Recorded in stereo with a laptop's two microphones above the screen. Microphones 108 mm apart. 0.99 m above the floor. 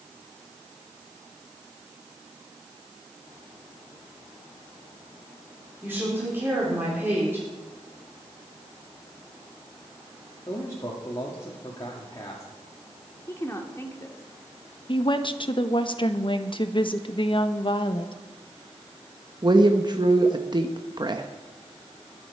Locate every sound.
5.8 s a woman speaking: 20° right (ahead or behind), 3.5 m
10.5 s a man speaking: 30° left (ahead or behind), 1.8 m
13.3 s a woman speaking: 25° left (ahead or behind), 2.5 m
14.9 s a woman speaking: 45° left (ahead or behind), 1.1 m
19.4 s a woman speaking: 40° right (ahead or behind), 1.1 m